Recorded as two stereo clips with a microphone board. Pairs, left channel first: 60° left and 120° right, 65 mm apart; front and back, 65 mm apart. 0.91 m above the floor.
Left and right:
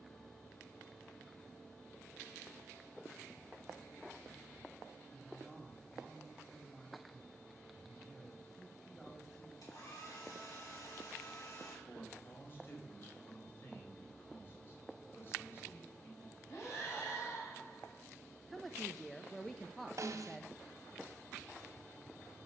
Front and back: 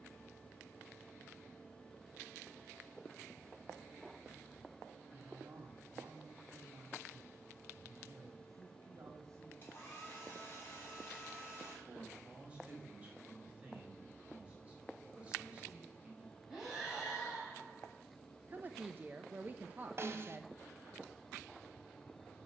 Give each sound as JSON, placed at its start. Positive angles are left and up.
{"t": 5.1, "sound": "a man speaking", "azimuth_deg": 155, "distance_m": 2.0}
{"t": 9.6, "sound": "a hair dryer", "azimuth_deg": 55, "distance_m": 6.0}
{"t": 11.9, "sound": "a man speaking", "azimuth_deg": 110, "distance_m": 4.0}
{"t": 16.5, "sound": "breathing", "azimuth_deg": 95, "distance_m": 5.0}
{"t": 18.5, "sound": "a woman speaking", "azimuth_deg": 150, "distance_m": 0.6}
{"t": 20.0, "sound": "a snare drum", "azimuth_deg": -140, "distance_m": 1.3}